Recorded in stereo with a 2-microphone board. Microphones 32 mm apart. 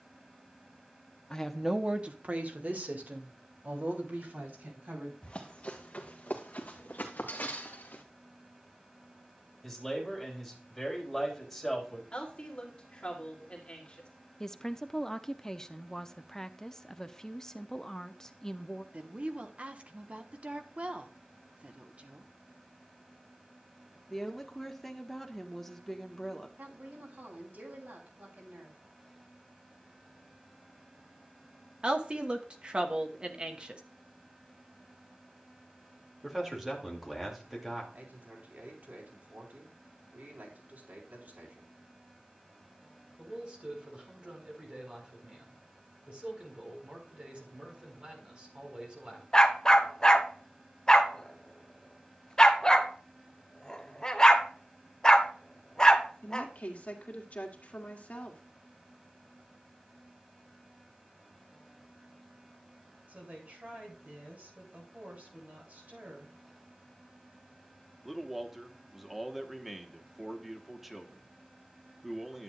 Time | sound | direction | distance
1.3 | a woman speaking | 25° left (ahead or behind) | 0.8 m
5.2 | running footsteps | 30° left (ahead or behind) | 2 m
9.6 | a man speaking | centre (ahead or behind) | 4.5 m
12.1 | a woman speaking | 35° left (ahead or behind) | 2.5 m
14.4 | a woman speaking | 20° left (ahead or behind) | 0.7 m
18.9 | a woman speaking | 40° right (ahead or behind) | 1.2 m
24.1 | a woman speaking | 5° left (ahead or behind) | 1.3 m
26.6 | a woman speaking | 80° right | 3.5 m
31.8 | a woman speaking | 30° right (ahead or behind) | 1.2 m
36.2 | a man speaking | 10° right (ahead or behind) | 2 m
37.9 | a man speaking | 70° right (ahead or behind) | 4 m
43.2 | a man speaking | 35° right (ahead or behind) | 4 m
49.3 | a dog barking | 20° left (ahead or behind) | 0.9 m
56.2 | a woman speaking | 55° left (ahead or behind) | 1.9 m
63.1 | a woman speaking | 60° right (ahead or behind) | 8 m
68.0 | a man speaking | centre (ahead or behind) | 1.1 m